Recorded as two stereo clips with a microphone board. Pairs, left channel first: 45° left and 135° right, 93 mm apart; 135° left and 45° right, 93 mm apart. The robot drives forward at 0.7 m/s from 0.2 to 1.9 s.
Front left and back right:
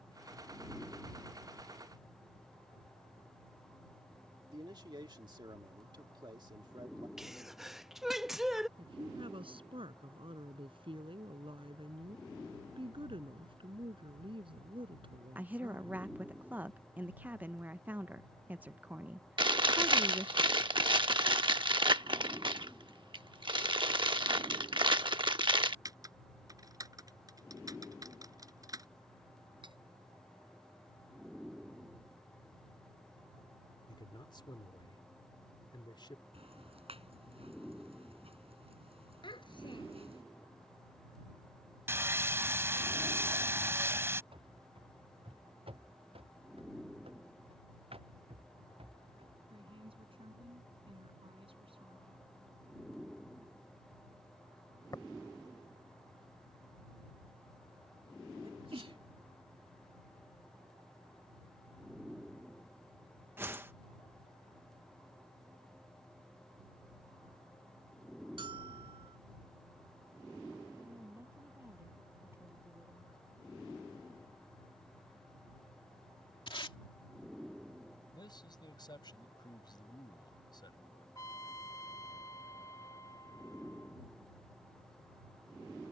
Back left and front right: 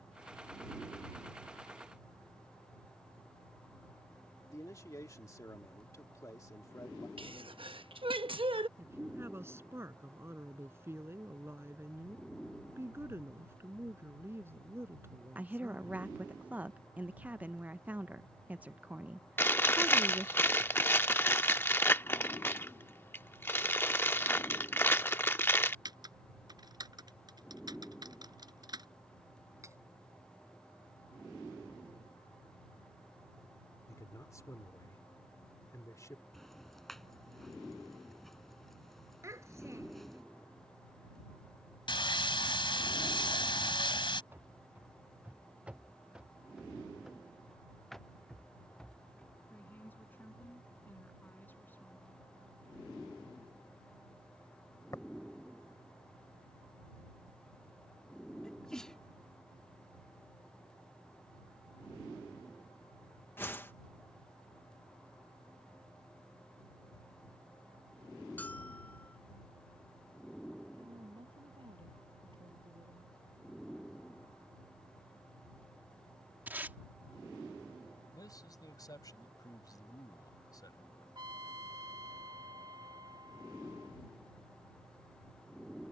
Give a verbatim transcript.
The initiation ceremony took place in Fred Clinton! Have a spark of honorable feeling alive in you. Be good enough to move your leaves a little to one. I hit her a rap with a club in the cabin where I found her, answered Corny. Totally wished it. He could not swim away, and their ship... This is the exception that proves the rule, said he.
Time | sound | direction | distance
4.5 | a man speaking | 170° right | ?
7.2 | a sneeze | 50° right | ?
8.8 | a woman speaking | 110° right | ?
15.3 | a woman speaking | 90° right | ?
19.4 | chewing | 160° right | ?
25.9 | typing on a keyboard | 85° right | ?
29.6 | cutlery clinking | 105° right | ?
33.9 | a man speaking | 80° left | ?
36.3 | ticking | 140° right | ?
39.2 | a child speaking | 15° left | ?
41.9 | sawing | 160° left | ?
44.3 | running footsteps | 115° right | ?
49.5 | a woman speaking | 155° right | ?
54.9 | tapping | 85° left | ?
58.4 | a sneeze | 145° right | ?
63.4 | a whoosh | straight behind | ?
68.4 | a bell | 155° right | ?
70.7 | a woman speaking | 70° right | ?
76.5 | tape being pulled | 25° left | ?
78.1 | a man speaking | 85° left | ?
81.2 | a trumpet | 5° right | ?